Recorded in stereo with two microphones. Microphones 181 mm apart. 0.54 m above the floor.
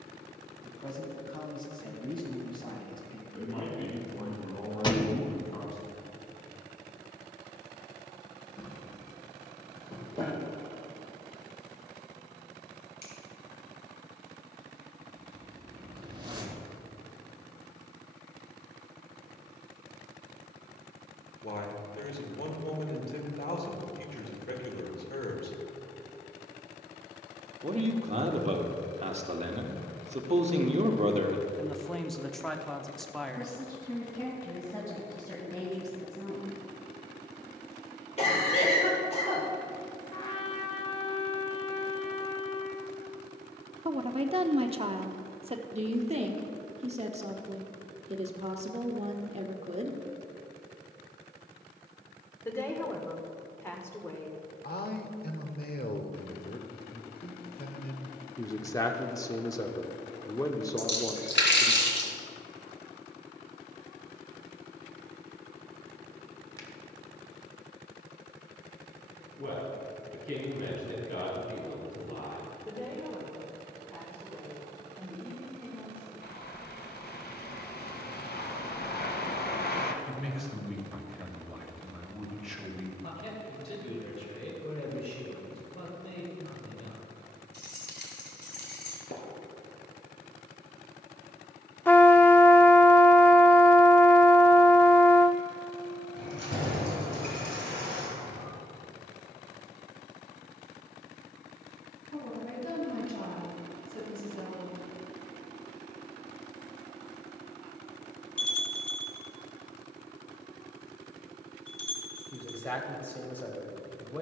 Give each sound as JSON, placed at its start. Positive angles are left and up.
{"t": 0.6, "sound": "a man speaking", "side_deg": 25, "distance_m": 3.0}
{"t": 3.3, "sound": "a man speaking", "side_deg": 25, "distance_m": 4.5}
{"t": 4.8, "sound": "a thud", "side_deg": 25, "distance_m": 1.0}
{"t": 8.6, "sound": "a drawer", "side_deg": 25, "distance_m": 4.0}
{"t": 13.0, "sound": "a finger snap", "side_deg": 65, "distance_m": 3.5}
{"t": 15.0, "sound": "a whoosh", "side_deg": -25, "distance_m": 1.4}
{"t": 21.4, "sound": "a man speaking", "side_deg": 60, "distance_m": 2.0}
{"t": 27.6, "sound": "a man speaking", "side_deg": -40, "distance_m": 1.1}
{"t": 31.6, "sound": "a man speaking", "side_deg": 0, "distance_m": 0.9}
{"t": 33.3, "sound": "a woman speaking", "side_deg": 20, "distance_m": 3.0}
{"t": 38.2, "sound": "a cough", "side_deg": 35, "distance_m": 2.5}
{"t": 40.1, "sound": "a trumpet", "side_deg": 25, "distance_m": 1.5}
{"t": 43.9, "sound": "a woman speaking", "side_deg": -35, "distance_m": 0.7}
{"t": 45.7, "sound": "a woman speaking", "side_deg": -35, "distance_m": 1.2}
{"t": 52.5, "sound": "a woman speaking", "side_deg": 15, "distance_m": 1.5}
{"t": 54.6, "sound": "a man speaking", "side_deg": 60, "distance_m": 1.2}
{"t": 58.4, "sound": "a man speaking", "side_deg": 20, "distance_m": 1.0}
{"t": 60.8, "sound": "a splash", "side_deg": 85, "distance_m": 2.5}
{"t": 66.6, "sound": "a finger snap", "side_deg": 20, "distance_m": 1.6}
{"t": 69.4, "sound": "a man speaking", "side_deg": 45, "distance_m": 4.0}
{"t": 72.7, "sound": "a woman speaking", "side_deg": 10, "distance_m": 2.5}
{"t": 76.2, "sound": "a bird", "side_deg": 65, "distance_m": 1.1}
{"t": 80.0, "sound": "a man speaking", "side_deg": 0, "distance_m": 2.5}
{"t": 83.0, "sound": "a man speaking", "side_deg": 35, "distance_m": 2.5}
{"t": 87.5, "sound": "keys jangling", "side_deg": 70, "distance_m": 3.5}
{"t": 89.1, "sound": "a splash", "side_deg": 65, "distance_m": 2.5}
{"t": 91.8, "sound": "a trumpet", "side_deg": 10, "distance_m": 0.7}
{"t": 96.2, "sound": "keys jangling", "side_deg": 75, "distance_m": 4.0}
{"t": 102.1, "sound": "a woman speaking", "side_deg": 50, "distance_m": 4.5}
{"t": 108.4, "sound": "a bell", "side_deg": 5, "distance_m": 2.5}
{"t": 112.3, "sound": "a man speaking", "side_deg": 10, "distance_m": 1.7}